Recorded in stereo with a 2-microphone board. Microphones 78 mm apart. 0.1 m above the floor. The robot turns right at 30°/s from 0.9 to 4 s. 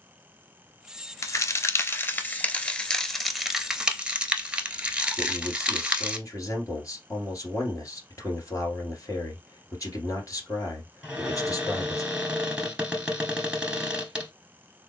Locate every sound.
1.2 s a crack: 40° left (ahead or behind), 0.7 m; by 6.2 s 15° right (ahead or behind), 0.7 m
5.2 s a man speaking: 40° left (ahead or behind), 1.8 m
11.0 s a cupboard door: 10° right (ahead or behind), 1.1 m